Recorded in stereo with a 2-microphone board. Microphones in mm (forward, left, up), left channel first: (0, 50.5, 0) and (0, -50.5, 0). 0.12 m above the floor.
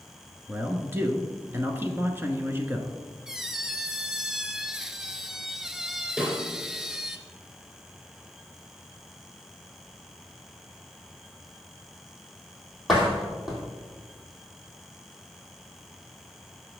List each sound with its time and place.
0.5 s a man speaking: 25° right (ahead or behind), 1.2 m
3.3 s a squeak: 5° right (ahead or behind), 0.6 m
6.2 s a snare drum: 15° right (ahead or behind), 4.5 m
12.9 s a door slam: 5° right (ahead or behind), 3.5 m